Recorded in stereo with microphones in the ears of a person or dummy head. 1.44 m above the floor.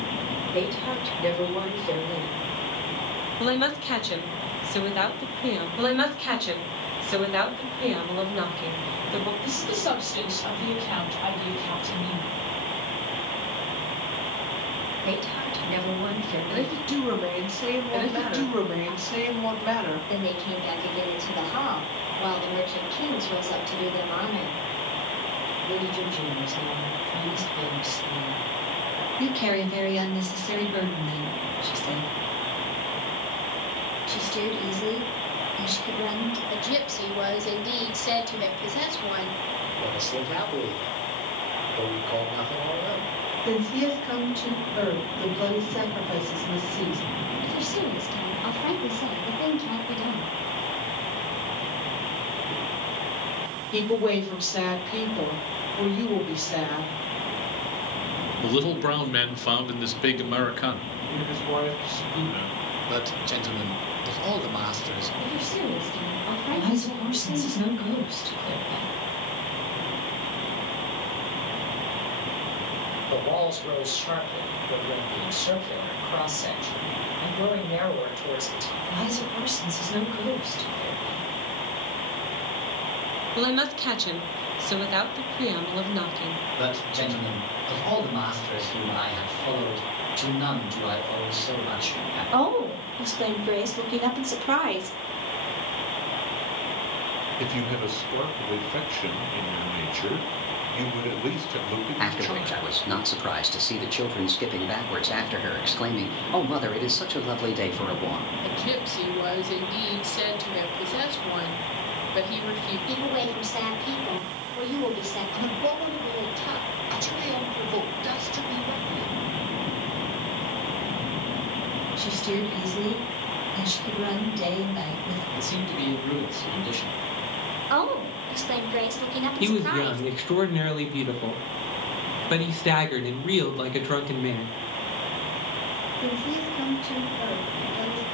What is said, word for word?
They touch never once only. Well, I must catch him, so without the preamble. Well, I must catch him, so without the preamble of knocking, the book. This is the substance of the account I gave Captain Nemo. They touch never once only. And if it do remain, say in what and manner. And if it do remain, say in what manner. Then they came back again into the hall, while the merchant kings rose up to do them honor. Lady Georgina is now her finest boat slave. You carry a very unnecessary burden then, she said. She steered easily, and she could run. A gypsy was indeed said to have possessed one. Let us live happily, though we call nothing all right. Since he has come to earth, the bloody sacrifices must cease. If you're serious, Dad, I'll frankly say the thing can't be done. Keep away from sad people, or you will be sad. The little brown men found in this big Americana. And his wife, Sabuna. But, gentlemen, of all the masters... If you're serious, Dad, I'll frankly say... Eliza Parsons is no ghost, declared Beth. The walls rose sharply, the rim being circular in cross-section, and growing narrower towards the top. Eliza Parsons is no ghost, declared Beth. Well, I must catch him, so without the preamble of knocking. But, gentlemen, of all the masters whom I have followed, to none do I owe so much respect. Oh, exclaimed Grace, looking up in surprise. If you had a spark of affection in your nature, you would at least have looked at After which child. I was not surprised to see the children skipping backwards after her, exclaiming, "Oh, Mother, it is such a lovely day for a walk." A gypsy was indeed said to have possessed one, but he refused. Keep away from sad people, or you will be sad. An abominable attack, utterly unprovoked, dastardly ruffian. She steered easily, and she could run day and night with it. It seemed to be in ruinous condition. Oh, exclaimed Grace, looking up in surprise. He was young, extraordinarily beautiful, but he staggered and reeled like a drunken man. Since he has come to earth,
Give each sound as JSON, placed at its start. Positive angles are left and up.
{"t": 0.5, "sound": "a woman speaking", "side_deg": 5, "distance_m": 2.5}
{"t": 3.4, "sound": "a woman speaking", "side_deg": 30, "distance_m": 0.5}
{"t": 5.8, "sound": "a woman speaking", "side_deg": -10, "distance_m": 1.1}
{"t": 9.4, "sound": "a woman speaking", "side_deg": 10, "distance_m": 2.5}
{"t": 15.1, "sound": "a woman speaking", "side_deg": -55, "distance_m": 0.7}
{"t": 16.5, "sound": "a woman speaking", "side_deg": -10, "distance_m": 0.6}
{"t": 17.9, "sound": "a woman speaking", "side_deg": -10, "distance_m": 0.7}
{"t": 20.1, "sound": "a woman speaking", "side_deg": 15, "distance_m": 1.7}
{"t": 25.7, "sound": "a woman speaking", "side_deg": 20, "distance_m": 2.5}
{"t": 29.2, "sound": "a woman speaking", "side_deg": 35, "distance_m": 1.2}
{"t": 34.1, "sound": "a woman speaking", "side_deg": -5, "distance_m": 2.0}
{"t": 36.5, "sound": "a woman speaking", "side_deg": 55, "distance_m": 0.9}
{"t": 39.8, "sound": "a man speaking", "side_deg": -20, "distance_m": 0.9}
{"t": 43.5, "sound": "a woman speaking", "side_deg": 5, "distance_m": 2.5}
{"t": 47.4, "sound": "a woman speaking", "side_deg": 65, "distance_m": 0.7}
{"t": 53.7, "sound": "a woman speaking", "side_deg": 25, "distance_m": 1.7}
{"t": 58.4, "sound": "a man speaking", "side_deg": 65, "distance_m": 0.6}
{"t": 61.1, "sound": "a man speaking", "side_deg": 20, "distance_m": 1.3}
{"t": 62.9, "sound": "a man speaking", "side_deg": -20, "distance_m": 0.5}
{"t": 65.2, "sound": "a woman speaking", "side_deg": 25, "distance_m": 1.0}
{"t": 66.5, "sound": "a woman speaking", "side_deg": 50, "distance_m": 1.5}
{"t": 73.1, "sound": "a man speaking", "side_deg": 60, "distance_m": 1.2}
{"t": 78.8, "sound": "a woman speaking", "side_deg": 0, "distance_m": 2.5}
{"t": 83.4, "sound": "a woman speaking", "side_deg": -20, "distance_m": 0.5}
{"t": 86.6, "sound": "a man speaking", "side_deg": 30, "distance_m": 2.5}
{"t": 92.3, "sound": "a woman speaking", "side_deg": -35, "distance_m": 0.5}
{"t": 97.4, "sound": "a man speaking", "side_deg": -45, "distance_m": 0.6}
{"t": 102.0, "sound": "a man speaking", "side_deg": 5, "distance_m": 0.5}
{"t": 108.4, "sound": "a woman speaking", "side_deg": 55, "distance_m": 0.8}
{"t": 112.9, "sound": "a woman speaking", "side_deg": 0, "distance_m": 1.9}
{"t": 115.3, "sound": "a woman speaking", "side_deg": -50, "distance_m": 0.6}
{"t": 122.0, "sound": "a woman speaking", "side_deg": -5, "distance_m": 2.0}
{"t": 125.3, "sound": "a man speaking", "side_deg": 55, "distance_m": 1.5}
{"t": 127.7, "sound": "a woman speaking", "side_deg": -50, "distance_m": 0.6}
{"t": 129.4, "sound": "a man speaking", "side_deg": 30, "distance_m": 0.6}
{"t": 136.0, "sound": "a woman speaking", "side_deg": 35, "distance_m": 1.3}